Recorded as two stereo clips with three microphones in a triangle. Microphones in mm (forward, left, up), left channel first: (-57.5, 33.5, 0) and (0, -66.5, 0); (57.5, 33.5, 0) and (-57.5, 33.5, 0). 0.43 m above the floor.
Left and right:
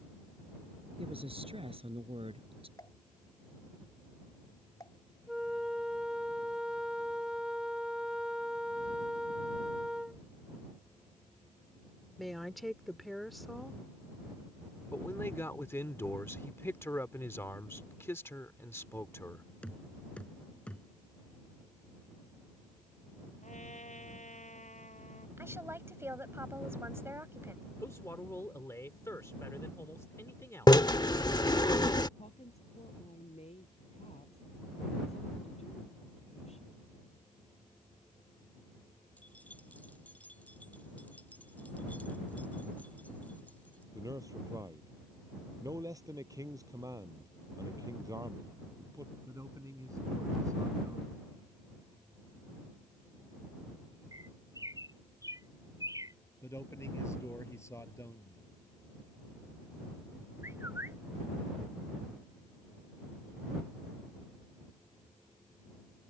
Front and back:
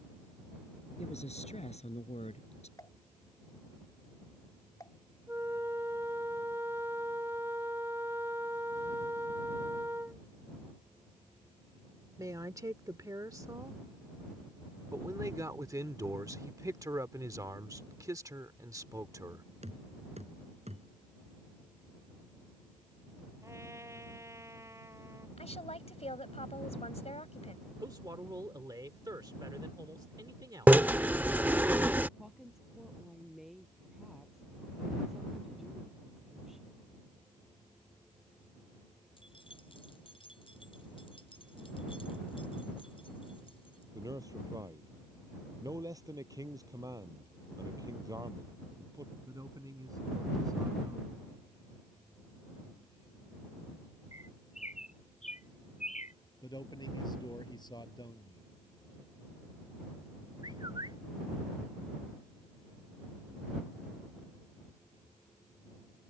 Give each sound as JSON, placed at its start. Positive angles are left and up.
{"t": 1.0, "sound": "a woman speaking", "azimuth_deg": -20}
{"t": 2.8, "sound": "a pop", "azimuth_deg": 60}
{"t": 5.3, "sound": "a flute", "azimuth_deg": -140}
{"t": 12.2, "sound": "a woman speaking", "azimuth_deg": -150}
{"t": 14.9, "sound": "a man speaking", "azimuth_deg": 165}
{"t": 19.6, "sound": "knocking", "azimuth_deg": -160}
{"t": 23.4, "sound": "a trumpet", "azimuth_deg": 115}
{"t": 25.4, "sound": "a woman speaking", "azimuth_deg": 5}
{"t": 27.8, "sound": "a man speaking", "azimuth_deg": 170}
{"t": 30.7, "sound": "a drill", "azimuth_deg": 115}
{"t": 32.2, "sound": "a woman speaking", "azimuth_deg": 90}
{"t": 39.2, "sound": "keys jangling", "azimuth_deg": 40}
{"t": 44.0, "sound": "a man speaking", "azimuth_deg": -120}
{"t": 49.2, "sound": "a man speaking", "azimuth_deg": -125}
{"t": 54.1, "sound": "a bird", "azimuth_deg": 0}
{"t": 56.4, "sound": "a man speaking", "azimuth_deg": 55}
{"t": 60.4, "sound": "a bird", "azimuth_deg": -130}